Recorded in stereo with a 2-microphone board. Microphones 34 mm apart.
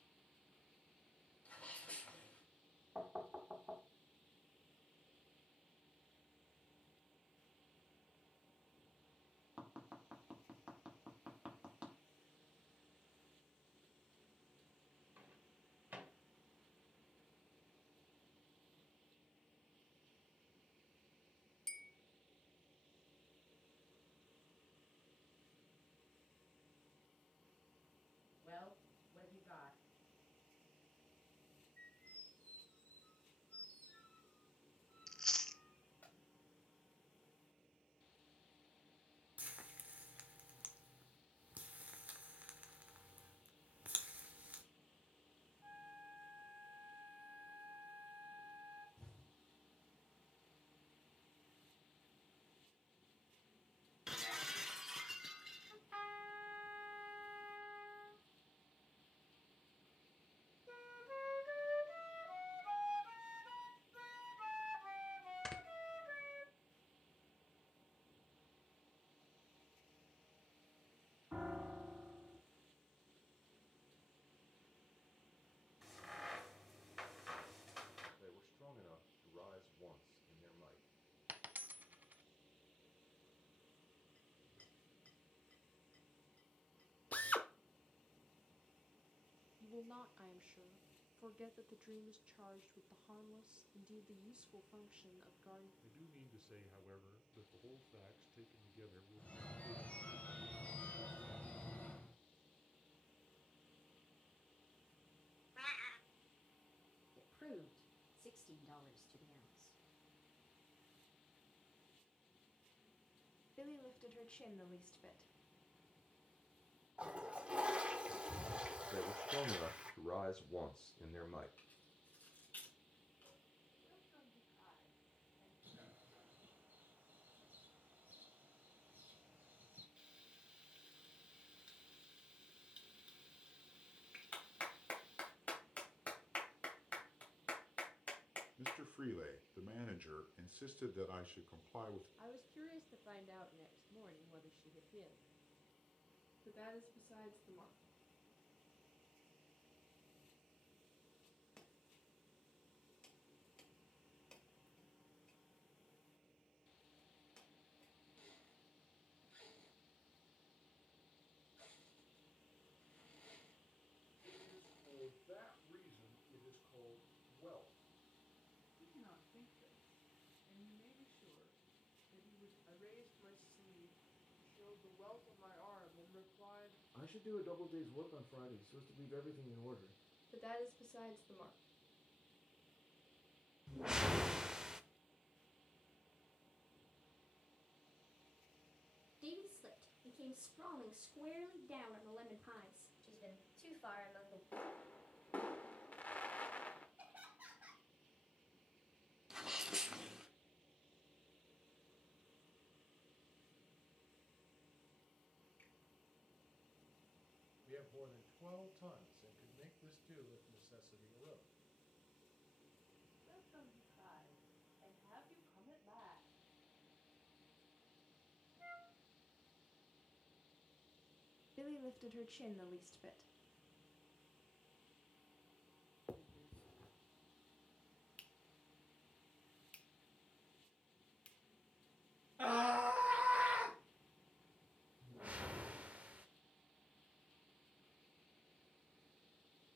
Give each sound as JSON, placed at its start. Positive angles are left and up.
{"t": 1.4, "sound": "a sneeze", "side_deg": 50, "distance_m": 4.0}
{"t": 3.0, "sound": "knocking", "side_deg": -25, "distance_m": 1.1}
{"t": 9.6, "sound": "tapping", "side_deg": -35, "distance_m": 1.7}
{"t": 15.2, "sound": "a microwave", "side_deg": -55, "distance_m": 1.5}
{"t": 21.7, "sound": "a bell", "side_deg": 20, "distance_m": 0.8}
{"t": 28.4, "sound": "a woman speaking", "side_deg": 70, "distance_m": 5.5}
{"t": 31.8, "sound": "a squeak", "side_deg": 70, "distance_m": 5.0}
{"t": 35.1, "sound": "chewing", "side_deg": 20, "distance_m": 0.5}
{"t": 39.4, "sound": "frying", "side_deg": -50, "distance_m": 1.0}
{"t": 45.6, "sound": "a flute", "side_deg": -55, "distance_m": 0.9}
{"t": 49.0, "sound": "an explosion", "side_deg": 30, "distance_m": 2.0}
{"t": 54.1, "sound": "breaking glass", "side_deg": -15, "distance_m": 1.0}
{"t": 55.7, "sound": "a trumpet", "side_deg": -45, "distance_m": 2.5}
{"t": 60.7, "sound": "a flute", "side_deg": -25, "distance_m": 1.8}
{"t": 65.5, "sound": "snoring", "side_deg": 15, "distance_m": 1.4}
{"t": 71.3, "sound": "a piano", "side_deg": -50, "distance_m": 3.0}
{"t": 75.8, "sound": "a crack", "side_deg": 0, "distance_m": 2.5}
{"t": 78.2, "sound": "a man speaking", "side_deg": 15, "distance_m": 1.4}
{"t": 81.3, "sound": "a dropped coin", "side_deg": -65, "distance_m": 0.6}
{"t": 84.2, "sound": "a clink", "side_deg": 50, "distance_m": 4.0}
{"t": 87.1, "sound": "a drill", "side_deg": 55, "distance_m": 0.7}
{"t": 89.6, "sound": "a woman speaking", "side_deg": -30, "distance_m": 1.0}
{"t": 95.8, "sound": "a man speaking", "side_deg": -25, "distance_m": 1.0}
{"t": 99.2, "sound": "a phone ringing", "side_deg": 50, "distance_m": 1.6}
{"t": 105.6, "sound": "a cat meowing", "side_deg": 10, "distance_m": 0.7}
{"t": 107.2, "sound": "a woman speaking", "side_deg": 25, "distance_m": 1.2}
{"t": 113.6, "sound": "a woman speaking", "side_deg": 35, "distance_m": 1.6}
{"t": 117.0, "sound": "a toilet flushing", "side_deg": -30, "distance_m": 0.7}
{"t": 118.9, "sound": "a man speaking", "side_deg": 30, "distance_m": 0.9}
{"t": 121.6, "sound": "keys jangling", "side_deg": 80, "distance_m": 3.5}
{"t": 123.8, "sound": "a woman speaking", "side_deg": 65, "distance_m": 4.0}
{"t": 125.6, "sound": "a bird", "side_deg": -75, "distance_m": 1.4}
{"t": 130.0, "sound": "frying", "side_deg": -30, "distance_m": 2.0}
{"t": 134.3, "sound": "a clap", "side_deg": 50, "distance_m": 2.0}
{"t": 138.6, "sound": "a man speaking", "side_deg": -40, "distance_m": 1.2}
{"t": 142.2, "sound": "a woman speaking", "side_deg": -25, "distance_m": 0.8}
{"t": 146.4, "sound": "a woman speaking", "side_deg": 55, "distance_m": 3.5}
{"t": 151.6, "sound": "chopping", "side_deg": 30, "distance_m": 1.7}
{"t": 158.2, "sound": "a squeak", "side_deg": 50, "distance_m": 3.0}
{"t": 164.2, "sound": "a man speaking", "side_deg": 65, "distance_m": 5.0}
{"t": 168.8, "sound": "a woman speaking", "side_deg": 65, "distance_m": 3.0}
{"t": 172.7, "sound": "a woman speaking", "side_deg": 50, "distance_m": 1.9}
{"t": 176.9, "sound": "a man speaking", "side_deg": 45, "distance_m": 1.1}
{"t": 180.3, "sound": "a woman speaking", "side_deg": 25, "distance_m": 1.8}
{"t": 183.7, "sound": "a whoosh", "side_deg": -15, "distance_m": 0.7}
{"t": 189.2, "sound": "a woman speaking", "side_deg": -40, "distance_m": 1.4}
{"t": 193.0, "sound": "a woman speaking", "side_deg": 30, "distance_m": 3.0}
{"t": 194.5, "sound": "a pop", "side_deg": 50, "distance_m": 0.9}
{"t": 197.0, "sound": "laughter", "side_deg": -70, "distance_m": 3.0}
{"t": 199.3, "sound": "a sneeze", "side_deg": -15, "distance_m": 0.8}
{"t": 205.6, "sound": "a finger snap", "side_deg": 85, "distance_m": 5.0}
{"t": 207.7, "sound": "a man speaking", "side_deg": -35, "distance_m": 2.0}
{"t": 213.2, "sound": "a woman speaking", "side_deg": -75, "distance_m": 2.5}
{"t": 218.6, "sound": "a flute", "side_deg": -45, "distance_m": 0.8}
{"t": 221.6, "sound": "a woman speaking", "side_deg": 5, "distance_m": 0.9}
{"t": 226.1, "sound": "a finger snap", "side_deg": 40, "distance_m": 0.7}
{"t": 232.4, "sound": "a scream", "side_deg": -65, "distance_m": 3.0}
{"t": 235.0, "sound": "a whoosh", "side_deg": -45, "distance_m": 0.9}